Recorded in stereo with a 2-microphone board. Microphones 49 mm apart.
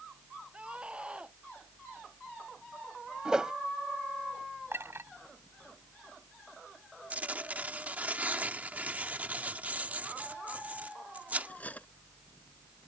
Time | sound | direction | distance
0.5 | a scream | 20° right (ahead or behind) | ?
3.2 | a whoosh | 15° right (ahead or behind) | ?
4.7 | a clink | 55° right (ahead or behind) | ?
7.1 | tearing paper | 35° right (ahead or behind) | ?
11.5 | cutlery clinking | 35° left (ahead or behind) | ?